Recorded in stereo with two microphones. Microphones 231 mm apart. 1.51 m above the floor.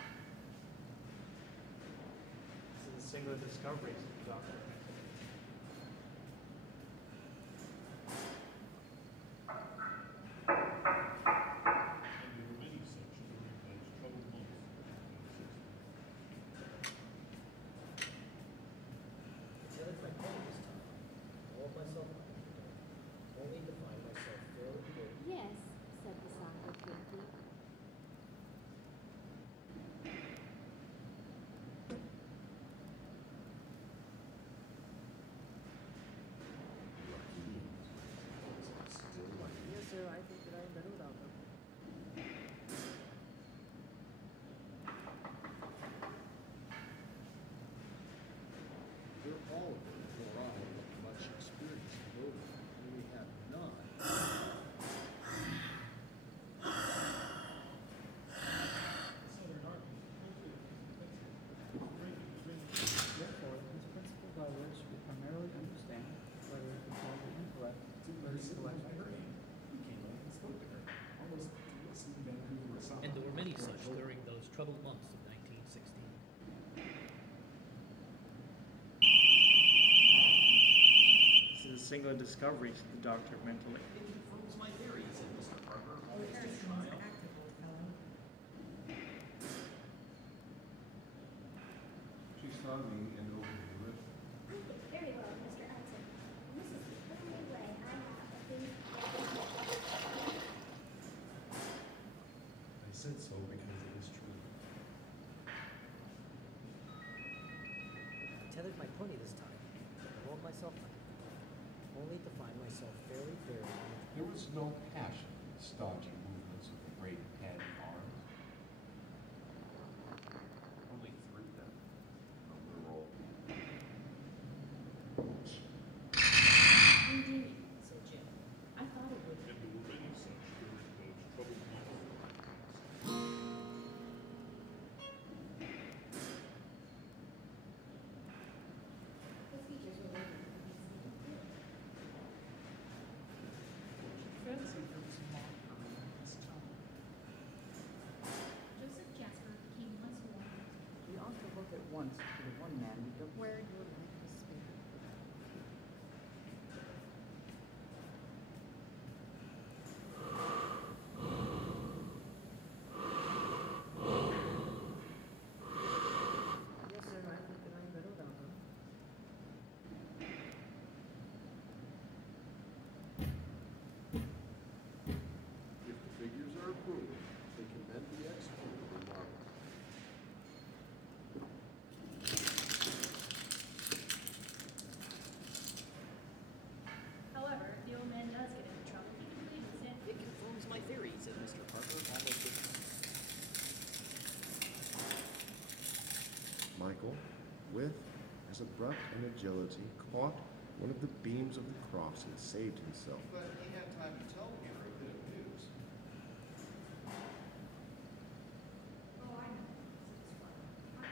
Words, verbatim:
This is a single discovery document. Yes, said the Saka quickly. Yes, sir, I think that I am better without them. They're all of them for all with much experience in voting, and we have none. Therefore, these principal voters will primarily understand whether it is wrong or incorrect to select by her. He came up and spoke to her, almost listened to Vancouver itself. And there were many such during those troubled months of nineteen sixteen. This is a singular discovery, said the doctor mentally. It confirms my theory, said Mister Parker. Always in trial. She saw me and opened the lift. Very well, Mister Hudson. This is the only way I have of being. I said so because it is true. I tethered my pony this time. I rolled myself only to find myself fairly fair. There was no passion in the stodgy movements of the great head arms. Only three of them. Roll. Indeed, said Jim. I thought it would. And there were many such during those troubled months. The features were waiting for me to see them. Fancy there was a mock coming at this time. Joseph Jasper came once more. We ought to look at once for the one man we don't where your life is spent. Yes, sir, I think that I am better without them. If the figures are approved, they can then be executed in marble. However, if the old man does get into trouble, he can plead with sin. It confirms my theory, said Mister Parker, almost with Michael, with as abrupt an agility, caught one of the beams of the cross and saved himself. But he had time to tell Peter a bit of news. Oh, I know.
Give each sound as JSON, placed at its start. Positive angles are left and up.
{"t": 2.7, "sound": "a man speaking", "side_deg": 35, "distance_m": 1.4}
{"t": 9.5, "sound": "hammering", "side_deg": -20, "distance_m": 5.5}
{"t": 12.2, "sound": "a man speaking", "side_deg": 35, "distance_m": 2.5}
{"t": 16.8, "sound": "a camera shutter", "side_deg": 50, "distance_m": 0.8}
{"t": 19.6, "sound": "a man speaking", "side_deg": -80, "distance_m": 5.5}
{"t": 25.2, "sound": "a woman speaking", "side_deg": 25, "distance_m": 0.6}
{"t": 31.9, "sound": "a thud", "side_deg": -5, "distance_m": 1.9}
{"t": 37.0, "sound": "a man speaking", "side_deg": 10, "distance_m": 4.0}
{"t": 39.6, "sound": "a man speaking", "side_deg": -10, "distance_m": 0.9}
{"t": 44.9, "sound": "knocking", "side_deg": 15, "distance_m": 3.5}
{"t": 49.1, "sound": "a man speaking", "side_deg": 50, "distance_m": 0.8}
{"t": 54.0, "sound": "a gasp", "side_deg": -75, "distance_m": 1.1}
{"t": 59.2, "sound": "a man speaking", "side_deg": -70, "distance_m": 1.4}
{"t": 61.7, "sound": "crumpling", "side_deg": -80, "distance_m": 5.0}
{"t": 63.1, "sound": "a man speaking", "side_deg": 30, "distance_m": 0.8}
{"t": 68.0, "sound": "a man speaking", "side_deg": -55, "distance_m": 2.5}
{"t": 73.0, "sound": "a man speaking", "side_deg": -45, "distance_m": 0.6}
{"t": 79.0, "sound": "an alarm", "side_deg": -30, "distance_m": 0.7}
{"t": 81.5, "sound": "a man speaking", "side_deg": 60, "distance_m": 0.6}
{"t": 83.9, "sound": "a man speaking", "side_deg": -45, "distance_m": 1.6}
{"t": 86.1, "sound": "a woman speaking", "side_deg": 50, "distance_m": 3.5}
{"t": 92.4, "sound": "a man speaking", "side_deg": -70, "distance_m": 1.9}
{"t": 94.5, "sound": "a woman speaking", "side_deg": -15, "distance_m": 5.0}
{"t": 98.8, "sound": "a splash", "side_deg": -20, "distance_m": 0.9}
{"t": 102.8, "sound": "a man speaking", "side_deg": 55, "distance_m": 1.9}
{"t": 106.9, "sound": "a ringtone", "side_deg": -65, "distance_m": 3.5}
{"t": 108.4, "sound": "a man speaking", "side_deg": -10, "distance_m": 0.6}
{"t": 114.2, "sound": "a man speaking", "side_deg": -20, "distance_m": 2.0}
{"t": 120.9, "sound": "a man speaking", "side_deg": -25, "distance_m": 2.0}
{"t": 123.5, "sound": "writing", "side_deg": -65, "distance_m": 2.0}
{"t": 127.0, "sound": "a woman speaking", "side_deg": -60, "distance_m": 2.5}
{"t": 129.5, "sound": "a man speaking", "side_deg": 35, "distance_m": 1.2}
{"t": 133.0, "sound": "a guitar", "side_deg": -20, "distance_m": 0.5}
{"t": 135.0, "sound": "a violin", "side_deg": 15, "distance_m": 2.0}
{"t": 139.5, "sound": "a woman speaking", "side_deg": -60, "distance_m": 4.5}
{"t": 144.2, "sound": "a woman speaking", "side_deg": -10, "distance_m": 1.6}
{"t": 148.8, "sound": "a woman speaking", "side_deg": -75, "distance_m": 1.8}
{"t": 151.1, "sound": "a man speaking", "side_deg": -10, "distance_m": 1.1}
{"t": 153.4, "sound": "a woman speaking", "side_deg": 60, "distance_m": 0.7}
{"t": 159.9, "sound": "breathing", "side_deg": -25, "distance_m": 0.6}
{"t": 166.8, "sound": "a man speaking", "side_deg": -10, "distance_m": 1.1}
{"t": 173.2, "sound": "a thud", "side_deg": 25, "distance_m": 0.9}
{"t": 175.8, "sound": "a man speaking", "side_deg": 0, "distance_m": 0.9}
{"t": 181.3, "sound": "crumpling", "side_deg": -85, "distance_m": 0.8}
{"t": 187.3, "sound": "a woman speaking", "side_deg": -65, "distance_m": 2.0}
{"t": 190.1, "sound": "a man speaking", "side_deg": 35, "distance_m": 0.6}
{"t": 191.7, "sound": "a crack", "side_deg": -50, "distance_m": 0.9}
{"t": 196.8, "sound": "a man speaking", "side_deg": -60, "distance_m": 0.5}
{"t": 203.3, "sound": "a man speaking", "side_deg": 40, "distance_m": 3.0}
{"t": 209.2, "sound": "a woman speaking", "side_deg": 0, "distance_m": 5.0}